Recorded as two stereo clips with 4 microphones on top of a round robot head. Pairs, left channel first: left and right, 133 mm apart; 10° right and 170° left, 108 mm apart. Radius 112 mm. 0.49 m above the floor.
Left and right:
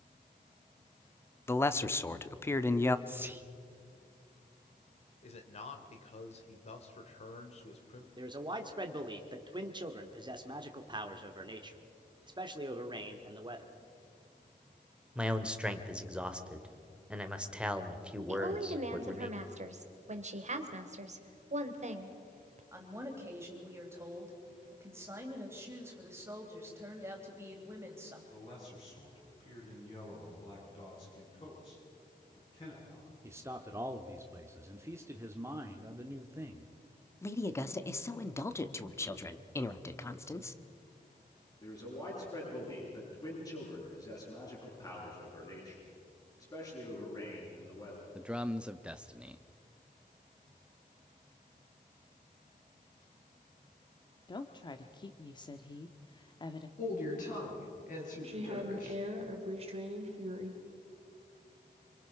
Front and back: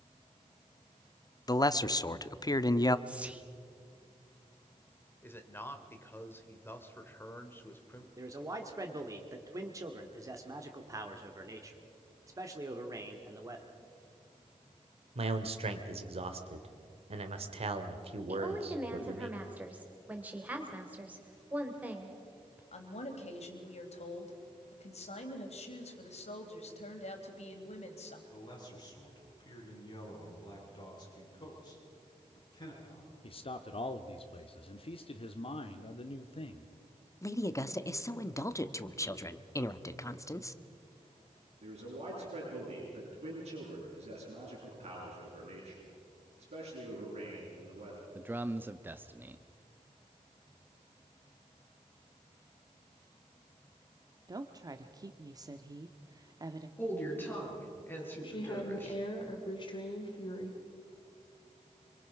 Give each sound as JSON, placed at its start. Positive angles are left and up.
{"t": 1.5, "sound": "a man speaking", "azimuth_deg": 25, "distance_m": 0.9}
{"t": 3.1, "sound": "whispering", "azimuth_deg": -135, "distance_m": 1.1}
{"t": 5.2, "sound": "a man speaking", "azimuth_deg": 55, "distance_m": 2.5}
{"t": 8.2, "sound": "a man speaking", "azimuth_deg": -135, "distance_m": 1.6}
{"t": 15.2, "sound": "a man speaking", "azimuth_deg": -170, "distance_m": 1.8}
{"t": 18.3, "sound": "a woman speaking", "azimuth_deg": -115, "distance_m": 2.5}
{"t": 22.7, "sound": "a woman speaking", "azimuth_deg": -15, "distance_m": 3.0}
{"t": 28.3, "sound": "a man speaking", "azimuth_deg": 35, "distance_m": 9.5}
{"t": 33.2, "sound": "a man speaking", "azimuth_deg": -20, "distance_m": 1.1}
{"t": 37.2, "sound": "a woman speaking", "azimuth_deg": 35, "distance_m": 1.1}
{"t": 41.6, "sound": "a man speaking", "azimuth_deg": 155, "distance_m": 7.5}
{"t": 48.1, "sound": "a man speaking", "azimuth_deg": -160, "distance_m": 0.8}
{"t": 54.3, "sound": "a woman speaking", "azimuth_deg": 130, "distance_m": 1.0}
{"t": 56.8, "sound": "a woman speaking", "azimuth_deg": 60, "distance_m": 8.0}
{"t": 58.2, "sound": "a woman speaking", "azimuth_deg": -50, "distance_m": 2.5}